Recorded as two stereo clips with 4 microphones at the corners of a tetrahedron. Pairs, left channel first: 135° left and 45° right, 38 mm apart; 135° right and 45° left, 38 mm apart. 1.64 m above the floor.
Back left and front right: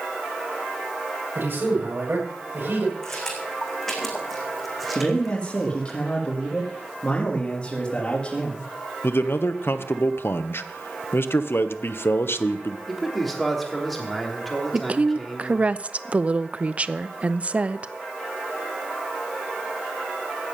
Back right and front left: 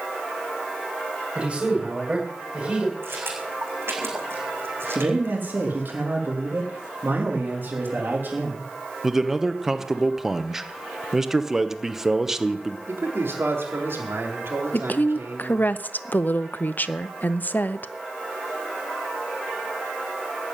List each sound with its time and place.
1.4 s a man speaking: 20° right, 7.5 m
3.0 s footsteps: 60° left, 6 m; by 6.0 s 35° left, 4 m
5.0 s a man speaking: 75° left, 3.5 m
9.0 s a man speaking: 125° left, 1.0 m
12.9 s a man speaking: 50° left, 4 m
14.7 s a woman speaking: 100° right, 0.6 m